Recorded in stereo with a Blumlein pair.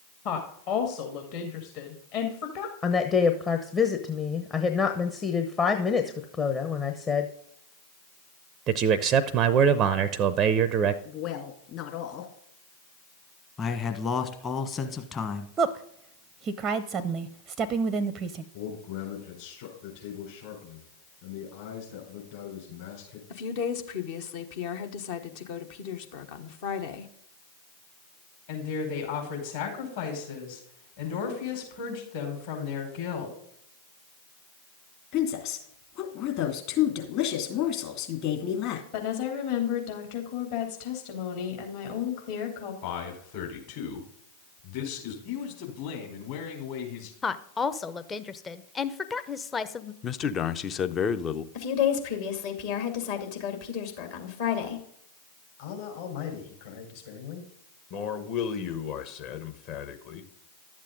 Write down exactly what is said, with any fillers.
Tot also looked interested, and forgot. On that day of Clark's visit to me, I had not been seated five minutes with Clodagh when I said, "Did you accept my word of honor to obey your direct—" Well, not all. I had lost all sense of time. Look, he cried suddenly, stepping within the precinct. Old Graham had struck the table sharply, and the eyes that looked out of his mask had... A few days previously, Pierre had decided to go to Petersburg on the Friday. And there they offered sacrifices, and Orpheus purged them from their guilt. Princess, what were those two delicious morsels you gave me last? But as I remembered Doctor Corbett's testimony and my own clear culp... five thirty-two. This is... He was to blame in wearing away his... Tot also looked interested, and forgot his slice of... Mister Darcy said very little. A few days previously, Pierre had decided to go to Petersburg on the Friday. Allah Almighty, he cried despairingly. Nor will you, I said emphatically.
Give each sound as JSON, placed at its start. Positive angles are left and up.
{"t": 0.2, "sound": "a woman speaking", "azimuth_deg": 45, "distance_m": 1.8}
{"t": 2.8, "sound": "a woman speaking", "azimuth_deg": 20, "distance_m": 0.9}
{"t": 8.7, "sound": "a man speaking", "azimuth_deg": -30, "distance_m": 0.6}
{"t": 11.1, "sound": "a woman speaking", "azimuth_deg": 35, "distance_m": 2.0}
{"t": 13.6, "sound": "a man speaking", "azimuth_deg": 20, "distance_m": 1.3}
{"t": 15.6, "sound": "a woman speaking", "azimuth_deg": -25, "distance_m": 0.7}
{"t": 18.5, "sound": "a man speaking", "azimuth_deg": 50, "distance_m": 4.5}
{"t": 23.3, "sound": "a woman speaking", "azimuth_deg": 50, "distance_m": 1.2}
{"t": 28.5, "sound": "a woman speaking", "azimuth_deg": 55, "distance_m": 5.0}
{"t": 35.1, "sound": "a woman speaking", "azimuth_deg": 40, "distance_m": 2.5}
{"t": 38.9, "sound": "a woman speaking", "azimuth_deg": 55, "distance_m": 3.0}
{"t": 42.8, "sound": "a man speaking", "azimuth_deg": 50, "distance_m": 4.0}
{"t": 45.2, "sound": "a man speaking", "azimuth_deg": 50, "distance_m": 3.0}
{"t": 47.2, "sound": "a woman speaking", "azimuth_deg": 15, "distance_m": 0.8}
{"t": 50.0, "sound": "a man speaking", "azimuth_deg": 25, "distance_m": 0.7}
{"t": 51.5, "sound": "a woman speaking", "azimuth_deg": 50, "distance_m": 2.0}
{"t": 55.6, "sound": "a man speaking", "azimuth_deg": 60, "distance_m": 4.5}
{"t": 57.9, "sound": "a man speaking", "azimuth_deg": 40, "distance_m": 1.5}